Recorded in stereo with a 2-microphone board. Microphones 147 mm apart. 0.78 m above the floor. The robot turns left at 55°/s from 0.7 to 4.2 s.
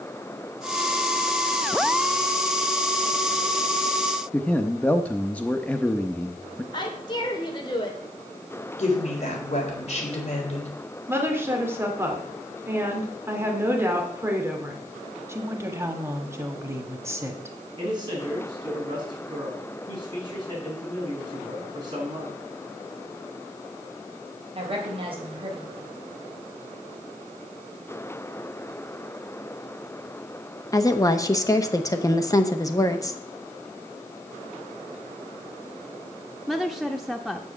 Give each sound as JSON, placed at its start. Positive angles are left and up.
{"t": 4.3, "sound": "a man speaking", "side_deg": 10, "distance_m": 0.8}
{"t": 6.7, "sound": "a woman speaking", "side_deg": 30, "distance_m": 2.5}
{"t": 8.8, "sound": "a woman speaking", "side_deg": 50, "distance_m": 4.0}
{"t": 11.1, "sound": "a woman speaking", "side_deg": -15, "distance_m": 3.0}
{"t": 15.3, "sound": "a woman speaking", "side_deg": -20, "distance_m": 1.4}
{"t": 17.8, "sound": "a man speaking", "side_deg": -30, "distance_m": 6.0}
{"t": 24.6, "sound": "a woman speaking", "side_deg": -40, "distance_m": 3.5}
{"t": 30.7, "sound": "a woman speaking", "side_deg": 20, "distance_m": 1.0}
{"t": 36.5, "sound": "a woman speaking", "side_deg": 0, "distance_m": 0.8}